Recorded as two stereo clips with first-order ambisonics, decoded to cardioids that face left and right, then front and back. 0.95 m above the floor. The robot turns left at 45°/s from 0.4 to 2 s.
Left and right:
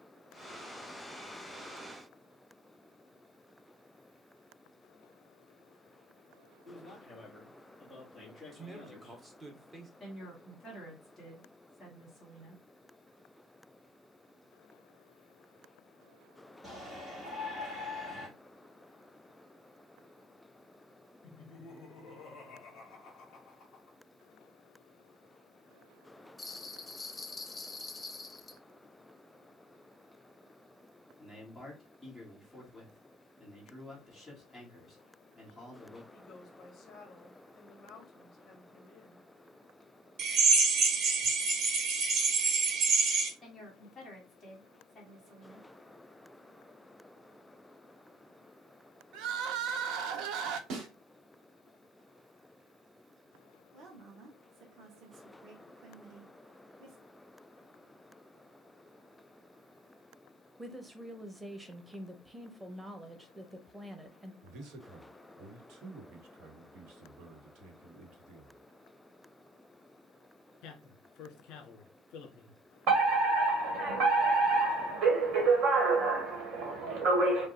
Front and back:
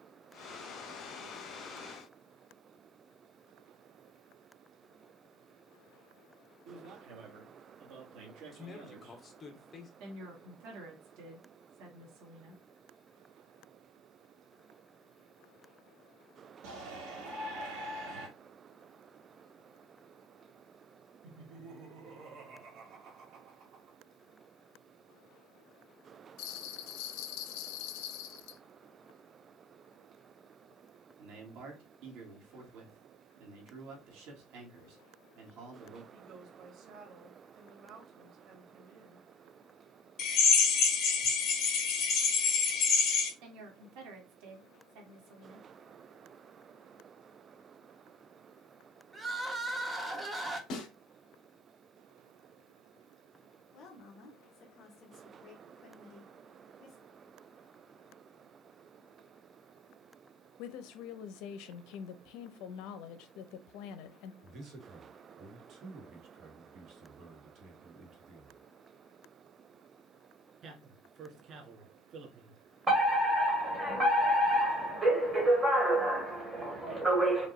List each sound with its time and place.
6.7 s a man speaking: 170° right, 1.5 m
8.5 s a man speaking: 35° right, 0.9 m
10.0 s a woman speaking: 170° right, 2 m
16.6 s a shout: 170° right, 1.4 m
21.2 s laughter: 145° left, 1.8 m
26.4 s a bell: 10° left, 0.5 m
31.2 s a man speaking: straight behind, 1.7 m
36.1 s a woman speaking: 145° left, 1.7 m
40.2 s a drill: 50° right, 2.5 m
43.4 s a woman speaking: 170° left, 1.9 m
49.1 s crying: 105° right, 0.7 m
50.7 s a snare drum: 50° right, 2 m
53.7 s a woman speaking: 50° right, 1.1 m
60.6 s a woman speaking: 5° right, 0.8 m
64.4 s a man speaking: 130° right, 1.2 m
70.6 s a man speaking: 130° left, 1.7 m
72.9 s a fire alarm: 110° right, 1.6 m